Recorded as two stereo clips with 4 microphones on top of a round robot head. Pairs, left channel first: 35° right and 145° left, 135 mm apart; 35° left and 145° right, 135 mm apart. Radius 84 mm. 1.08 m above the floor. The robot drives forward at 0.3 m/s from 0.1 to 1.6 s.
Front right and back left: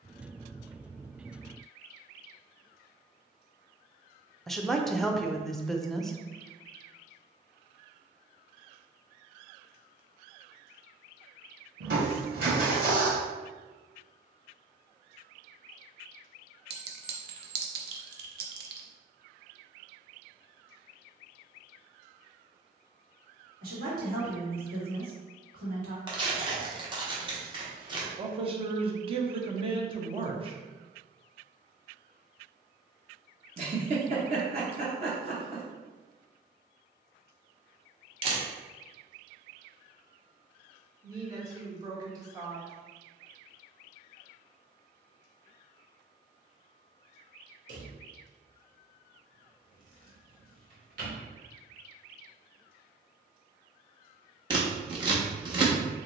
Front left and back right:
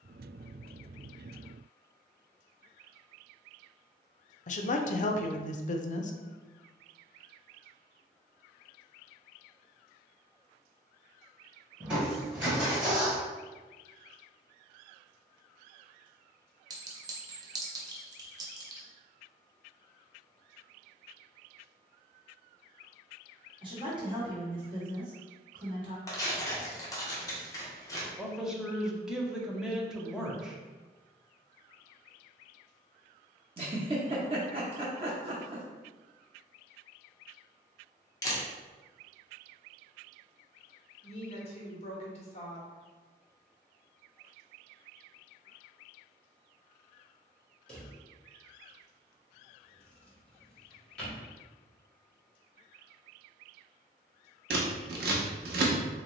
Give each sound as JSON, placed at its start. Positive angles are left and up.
{"t": 4.5, "sound": "a woman speaking", "azimuth_deg": 55, "distance_m": 0.5}
{"t": 11.8, "sound": "crushing", "azimuth_deg": 130, "distance_m": 1.5}
{"t": 16.7, "sound": "a clink", "azimuth_deg": 150, "distance_m": 0.6}
{"t": 23.6, "sound": "a woman speaking", "azimuth_deg": 160, "distance_m": 1.8}
{"t": 26.1, "sound": "tearing paper", "azimuth_deg": 95, "distance_m": 1.1}
{"t": 28.2, "sound": "a man speaking", "azimuth_deg": 130, "distance_m": 0.8}
{"t": 33.6, "sound": "a giggle", "azimuth_deg": 180, "distance_m": 0.7}
{"t": 38.2, "sound": "a camera shutter", "azimuth_deg": 100, "distance_m": 1.0}
{"t": 41.0, "sound": "a woman speaking", "azimuth_deg": 80, "distance_m": 1.4}
{"t": 47.7, "sound": "a drawer", "azimuth_deg": 120, "distance_m": 1.3}
{"t": 54.5, "sound": "scissors", "azimuth_deg": -160, "distance_m": 0.7}